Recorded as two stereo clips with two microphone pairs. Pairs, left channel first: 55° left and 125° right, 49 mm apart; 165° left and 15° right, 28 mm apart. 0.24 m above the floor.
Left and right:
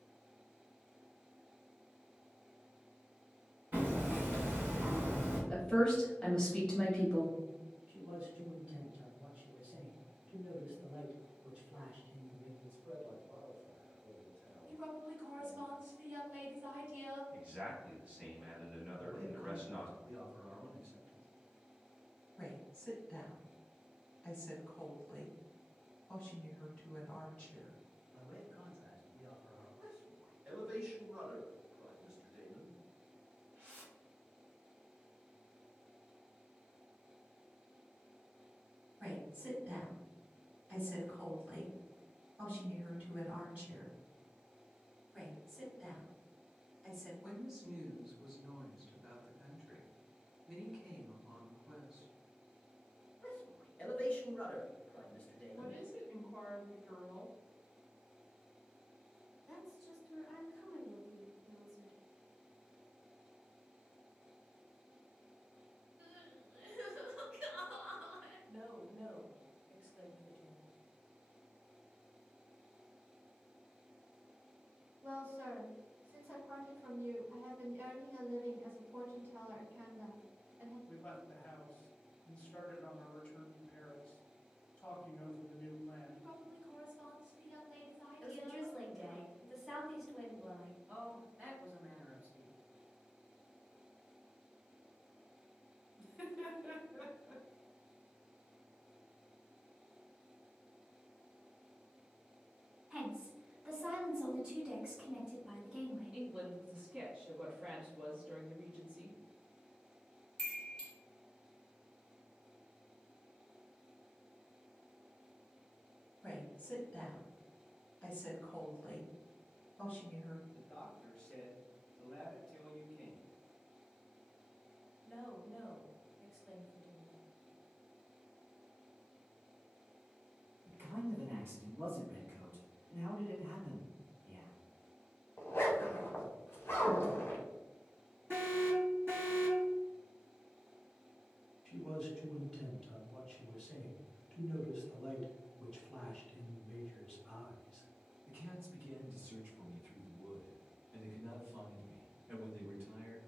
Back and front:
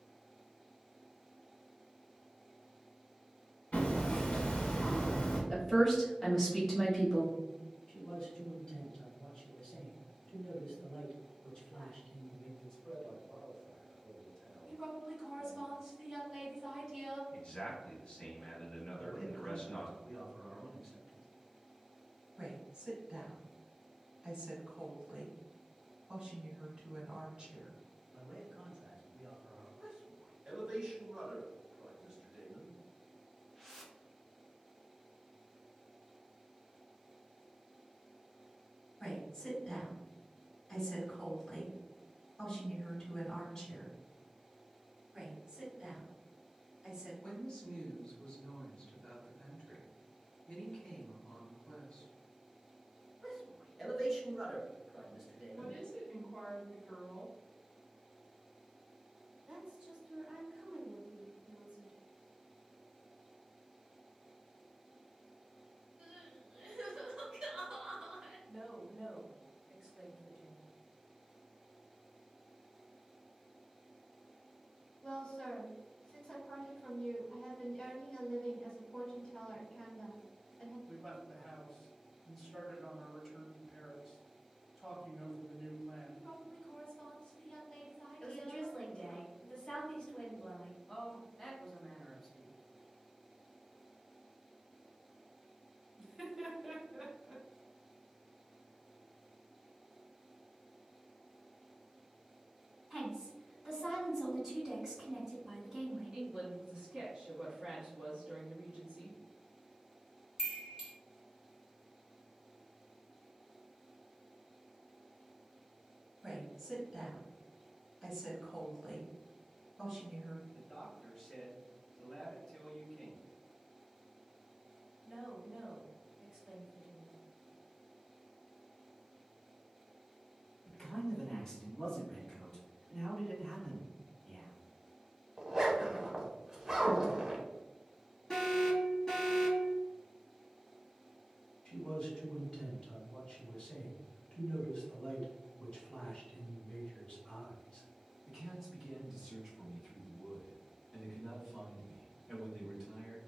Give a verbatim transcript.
At first, I must speak to my people. She was too intent on what she was saying to notice the light which flashed in the window spread like wildfire over the town. It probably corresponds to the young lady's idea. Exactly the same added another in the restaurant. We offer our own exception. Wait, sit down, I said coldly, motioning her to an armchair. By way of contrast, we offer our own elevation rudder, cried Mister Damon. Right, sit down, I said coldly, motioning her to an armchair. Right, sit down, I said. When this news was noised about the country, many came upon the quest. Elevation rudder, cried Mister Damon. What is it? Inquired the girl. That's just where I'm coming with you, Elsie. Oh, God! No, no, exclaimed Virginia. Well, sir, since I parted from you, I have been earning a living as a fortune teller at Canada. And we left the house and started on our return to Paris, talking over the new plan. Probably corresponds to the young lady's idea. It was a drizzling day, with the southeast wind blowing. Oh, that was a manner of speaking. Hence, the silence on the two decks connected by the gangway. England was a sketch of what France was during the Regency. Right, sit down, I said coldly, motioning her. The doctor said to laugh until you came. No, no, explained Virginia. Kind of an accident, wasn't it, Redcoat? And how did it happen? Yeah. She was too intent on what she was saying to notice the light which flashed in the Major's eyes. The cats began to search for me through the wood, and they could not find me. And when they retired,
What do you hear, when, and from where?
3.7 s hammering: 170° right, 1.1 m
5.5 s a woman speaking: 100° left, 0.9 m
7.9 s a man speaking: 170° right, 1.2 m
12.6 s a man speaking: 140° right, 1.7 m
14.7 s a woman speaking: 85° right, 2.0 m
17.3 s a man speaking: straight behind, 1.3 m
18.9 s a man speaking: 125° right, 1.8 m
22.4 s a woman speaking: 5° right, 1.2 m
28.1 s a man speaking: 85° right, 2.0 m
29.8 s a man speaking: 60° right, 1.3 m
33.5 s a whoosh: 125° right, 1.9 m
39.0 s a woman speaking: 115° right, 1.8 m
45.1 s a woman speaking: 30° right, 1.1 m
47.2 s a woman speaking: 155° left, 1.1 m
53.2 s a man speaking: 60° left, 1.1 m
55.5 s a woman speaking: 160° right, 1.6 m
59.4 s a woman speaking: 40° right, 1.3 m
66.0 s crying: 60° right, 1.3 m
68.5 s a woman speaking: 95° right, 1.3 m
75.0 s a woman speaking: 140° right, 1.4 m
80.9 s a man speaking: 75° left, 1.0 m
86.1 s a woman speaking: 175° right, 1.5 m
88.2 s a woman speaking: 150° left, 1.2 m
90.9 s a man speaking: 130° right, 1.2 m
96.0 s laughter: 55° right, 1.1 m
102.9 s a woman speaking: 65° right, 1.9 m
106.1 s a woman speaking: 60° right, 1.6 m
110.4 s a chime: 15° right, 1.1 m
116.2 s a woman speaking: 60° left, 1.2 m
120.5 s a man speaking: 110° left, 1.1 m
125.0 s a woman speaking: 45° right, 1.1 m
130.6 s a man speaking: 125° right, 1.8 m
135.4 s a zipper: 50° left, 0.6 m
138.3 s an alarm: 135° right, 1.9 m
141.7 s a man speaking: 150° left, 1.6 m
148.2 s a man speaking: 95° right, 1.8 m